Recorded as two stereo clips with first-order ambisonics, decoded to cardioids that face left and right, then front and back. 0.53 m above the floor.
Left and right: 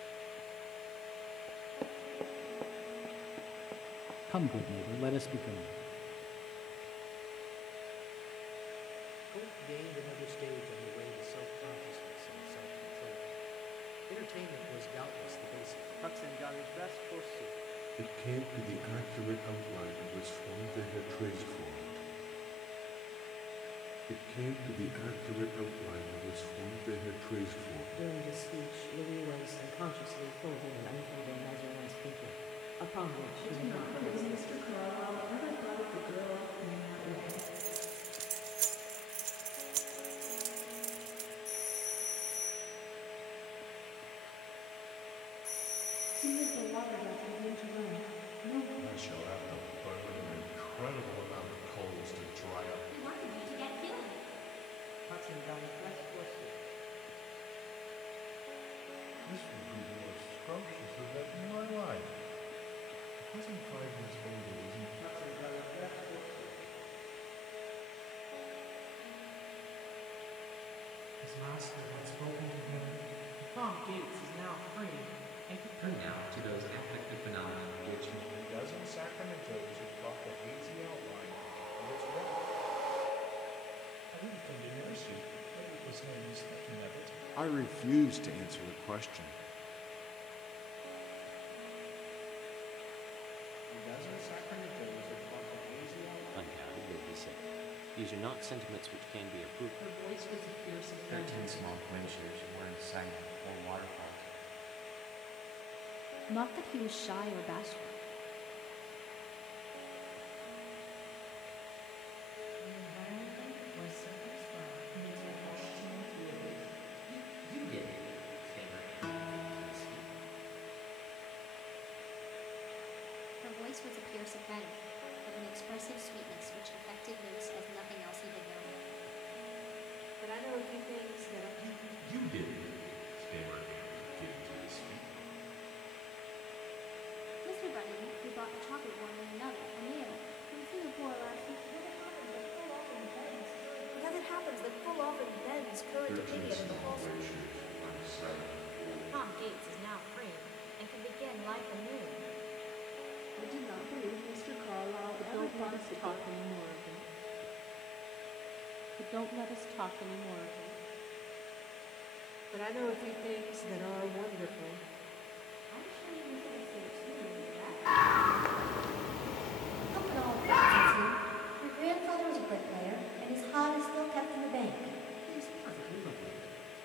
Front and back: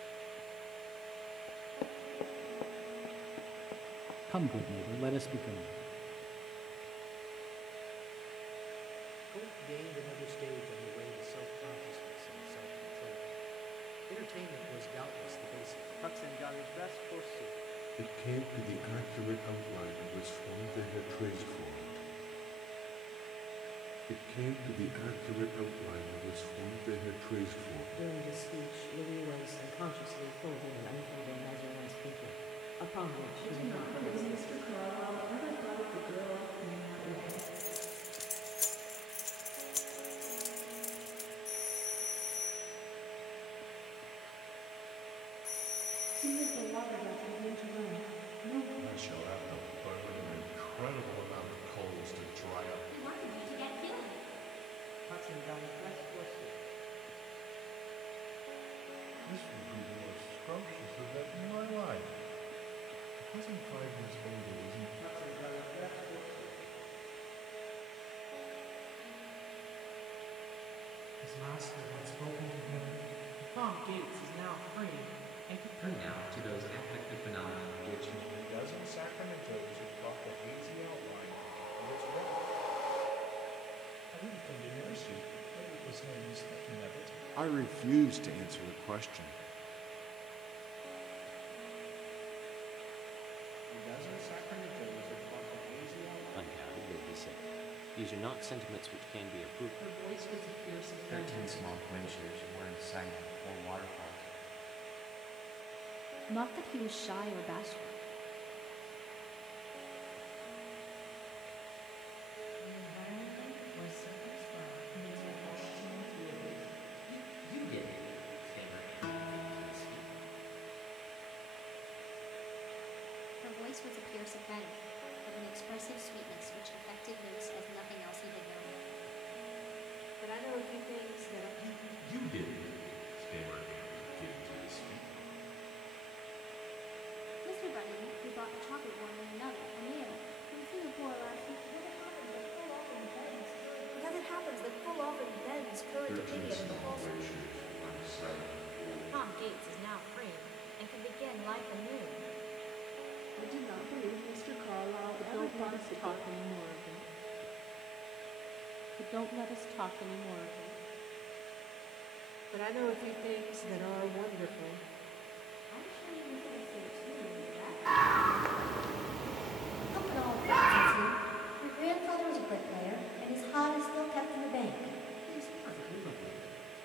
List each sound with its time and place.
1.5 s knocking: 15° right, 0.9 m
4.3 s a man speaking: 100° left, 0.6 m
9.3 s a man speaking: 110° left, 1.4 m
16.0 s a man speaking: 15° right, 0.7 m
18.0 s a man speaking: 35° right, 1.4 m
24.1 s a man speaking: 165° left, 1.4 m
27.9 s a woman speaking: 40° left, 1.0 m
33.4 s a woman speaking: 90° left, 6 m
37.3 s keys jangling: 70° right, 0.9 m
41.5 s a doorbell: 40° left, 1.6 m
46.1 s a woman speaking: 110° left, 5 m
48.8 s a man speaking: 145° left, 3 m
52.9 s a woman speaking: 35° left, 5 m
55.1 s a man speaking: 110° left, 4.5 m
59.3 s a man speaking: 145° left, 2.5 m
63.2 s a man speaking: 155° right, 1.7 m
65.0 s a man speaking: 45° left, 7.5 m
71.2 s a man speaking: 110° right, 4.5 m
73.5 s a woman speaking: 160° right, 1.8 m
75.8 s a man speaking: 95° right, 6.5 m
78.3 s a man speaking: 15° left, 2.5 m
81.3 s a whoosh: 35° right, 3.5 m
84.1 s a man speaking: 105° right, 2.5 m
87.4 s a man speaking: 150° left, 0.7 m
93.7 s a man speaking: 120° left, 8 m
96.3 s a man speaking: 100° right, 0.7 m
99.8 s a woman speaking: 80° left, 7.5 m
101.1 s a man speaking: 80° right, 2.5 m
106.3 s a woman speaking: 90° left, 0.7 m
112.6 s a woman speaking: 35° left, 2.5 m
114.9 s a woman speaking: 70° right, 8 m
117.1 s a man speaking: 10° right, 7.5 m
119.0 s a guitar: 20° left, 0.9 m
123.4 s a woman speaking: 20° left, 1.2 m
130.2 s a woman speaking: 40° right, 2 m
131.6 s a man speaking: 55° right, 5.5 m
137.4 s a woman speaking: 40° left, 1.1 m
141.7 s a woman speaking: 35° right, 3 m
143.9 s a woman speaking: 95° left, 1.8 m
146.1 s a man speaking: 55° right, 9.5 m
149.1 s a woman speaking: 145° right, 1.7 m
153.4 s a woman speaking: 165° left, 1.0 m
155.2 s a woman speaking: 110° right, 0.9 m
159.0 s a woman speaking: 130° right, 0.9 m
162.5 s a woman speaking: straight behind, 1.6 m
165.7 s a woman speaking: 40° right, 4 m
167.8 s a scream: 105° left, 2 m
169.9 s a woman speaking: 45° right, 3.5 m
175.3 s a man speaking: 60° left, 5 m